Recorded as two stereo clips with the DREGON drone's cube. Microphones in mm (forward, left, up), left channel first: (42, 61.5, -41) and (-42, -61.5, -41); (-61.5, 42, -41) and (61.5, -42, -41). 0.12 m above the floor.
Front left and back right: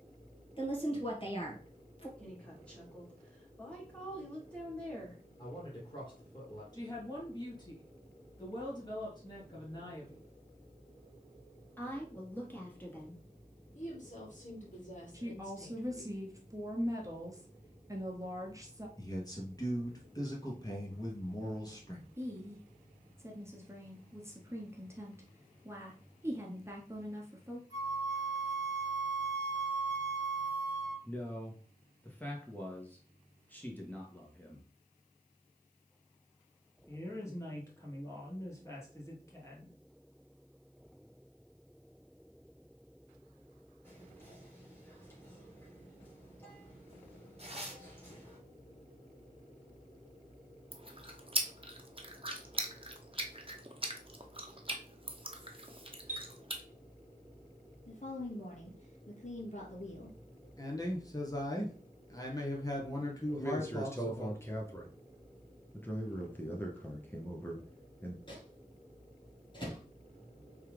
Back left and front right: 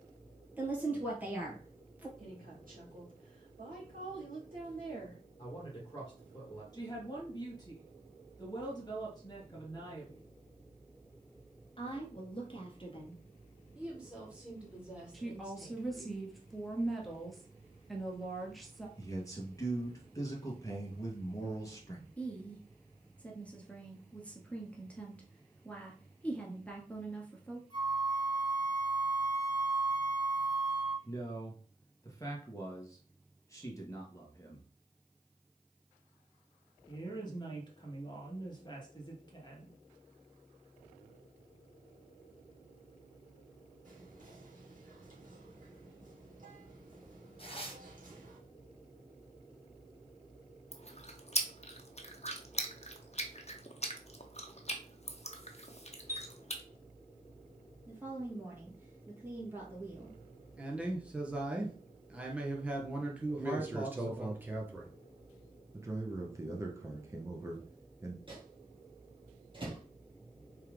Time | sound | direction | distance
0.6 | a woman speaking | 40° left | 2 m
2.2 | a woman speaking | 25° right | 3 m
5.4 | a man speaking | 100° left | 1.8 m
6.7 | a woman speaking | 100° left | 2 m
11.8 | a woman speaking | 125° left | 1.5 m
13.8 | a woman speaking | 45° left | 2.5 m
15.1 | a woman speaking | 125° right | 1.1 m
19.0 | a man speaking | 100° left | 1.4 m
22.2 | a woman speaking | 150° right | 1.1 m
27.7 | a flute | 175° right | 1.3 m
31.1 | a man speaking | 115° left | 1.3 m
36.9 | a woman speaking | 110° left | 1.6 m
43.8 | whispering | 20° right | 3 m
47.4 | tearing paper | 170° right | 1.1 m
50.7 | chewing | 175° right | 0.8 m
56.1 | a chime | 105° right | 1.3 m
57.9 | a woman speaking | 40° left | 2 m
60.6 | a man speaking | 35° left | 1.2 m
63.4 | a man speaking | 20° left | 1.1 m
65.7 | a man speaking | straight ahead | 1.2 m
68.3 | a microwave | 10° left | 1.9 m